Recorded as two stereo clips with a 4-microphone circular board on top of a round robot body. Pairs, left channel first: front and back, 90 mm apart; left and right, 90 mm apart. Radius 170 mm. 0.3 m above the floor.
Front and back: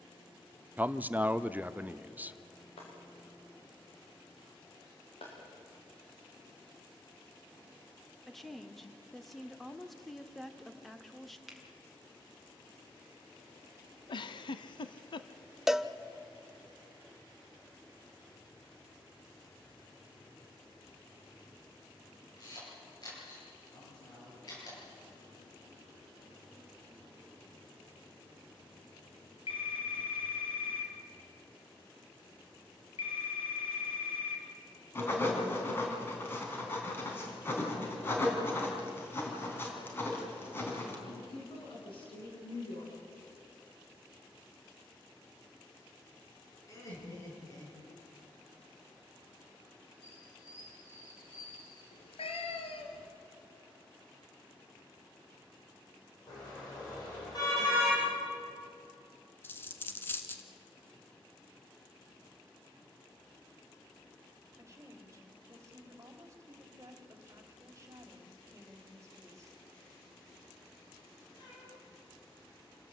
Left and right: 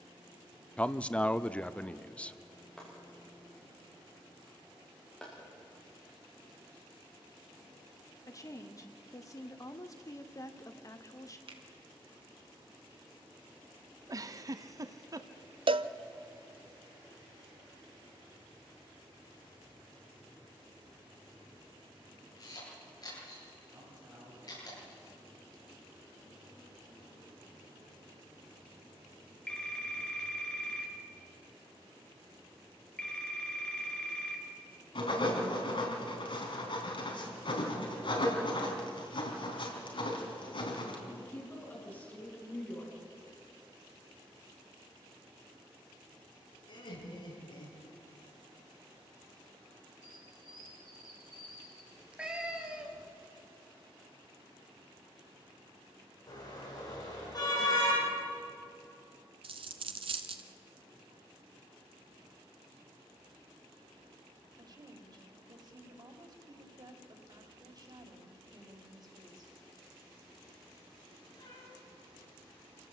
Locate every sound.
0.8 s a man speaking: 145° left, 0.9 m
2.8 s chopping: 5° left, 7.5 m
8.3 s a woman speaking: 85° left, 1.7 m
11.5 s a finger snap: 90° right, 3 m
14.1 s a giggle: 35° right, 0.7 m
15.7 s a cowbell: 95° right, 0.7 m
22.4 s a camera shutter: 45° left, 9.5 m
23.7 s a man speaking: 40° right, 8 m
29.5 s a phone ringing: 10° left, 3.5 m
35.0 s writing: 65° left, 4 m
41.1 s a woman speaking: 15° left, 6 m
46.7 s laughter: 55° left, 6.5 m
50.0 s a squeak: 15° right, 9.5 m
51.9 s a cat meowing: 10° right, 2.5 m
56.3 s a car horn: 45° left, 8.5 m
59.4 s a dropped coin: 70° right, 1.0 m
64.6 s a woman speaking: 125° right, 3 m
71.4 s a cat meowing: 45° left, 5.5 m